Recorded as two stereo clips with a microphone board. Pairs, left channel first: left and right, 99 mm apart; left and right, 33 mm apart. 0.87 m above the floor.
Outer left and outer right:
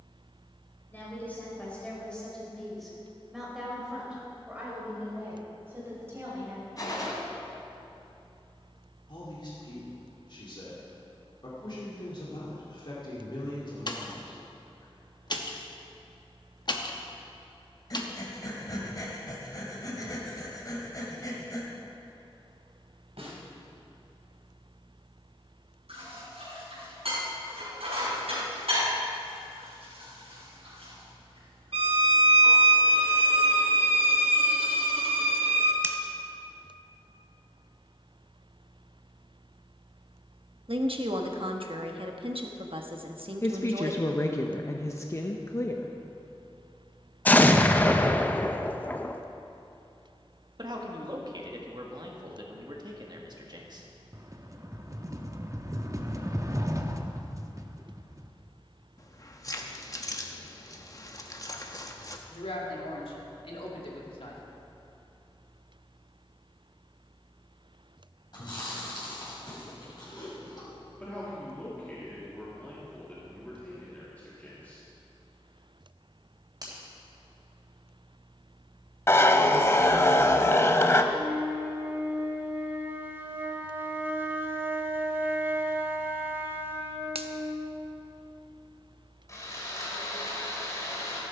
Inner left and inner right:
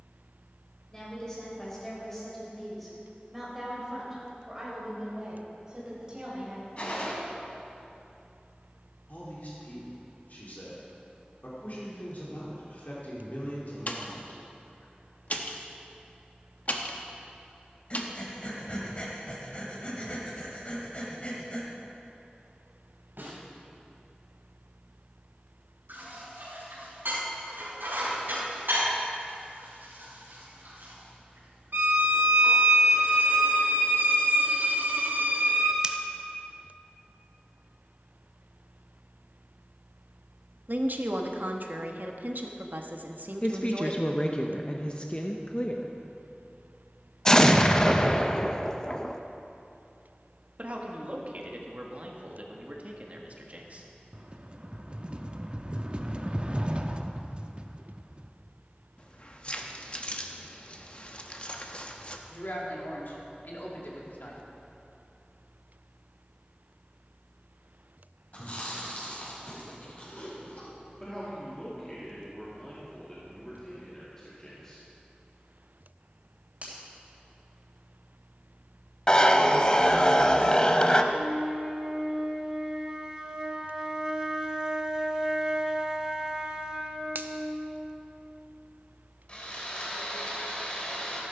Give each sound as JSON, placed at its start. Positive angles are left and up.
{"t": 0.9, "sound": "a woman speaking", "side_deg": 20, "distance_m": 4.5}
{"t": 6.8, "sound": "a gunshot", "side_deg": 40, "distance_m": 2.5}
{"t": 9.1, "sound": "a man speaking", "side_deg": 50, "distance_m": 2.5}
{"t": 13.9, "sound": "a pop", "side_deg": 50, "distance_m": 1.0}
{"t": 17.9, "sound": "breathing", "side_deg": 40, "distance_m": 2.5}
{"t": 23.2, "sound": "a snare drum", "side_deg": -85, "distance_m": 3.0}
{"t": 25.9, "sound": "dishes clattering", "side_deg": -85, "distance_m": 4.5}
{"t": 31.7, "sound": "a violin", "side_deg": -75, "distance_m": 1.3}
{"t": 35.8, "sound": "scissors", "side_deg": -25, "distance_m": 0.7}
{"t": 40.7, "sound": "a woman speaking", "side_deg": -70, "distance_m": 1.1}
{"t": 43.4, "sound": "a woman speaking", "side_deg": 30, "distance_m": 0.7}
{"t": 47.2, "sound": "an explosion", "side_deg": 15, "distance_m": 0.6}
{"t": 50.6, "sound": "a man speaking", "side_deg": -50, "distance_m": 1.7}
{"t": 54.1, "sound": "a rattle", "side_deg": -35, "distance_m": 0.7}
{"t": 59.0, "sound": "keys jangling", "side_deg": 35, "distance_m": 0.9}
{"t": 62.3, "sound": "a man speaking", "side_deg": 70, "distance_m": 2.5}
{"t": 68.3, "sound": "chewing", "side_deg": 50, "distance_m": 5.0}
{"t": 71.0, "sound": "a man speaking", "side_deg": 15, "distance_m": 2.5}
{"t": 76.6, "sound": "a finger snap", "side_deg": -45, "distance_m": 3.0}
{"t": 79.1, "sound": "a zipper", "side_deg": 30, "distance_m": 0.7}
{"t": 81.1, "sound": "a flute", "side_deg": -20, "distance_m": 1.2}
{"t": 87.2, "sound": "a finger snap", "side_deg": -85, "distance_m": 0.7}
{"t": 89.3, "sound": "sawing", "side_deg": 30, "distance_m": 2.5}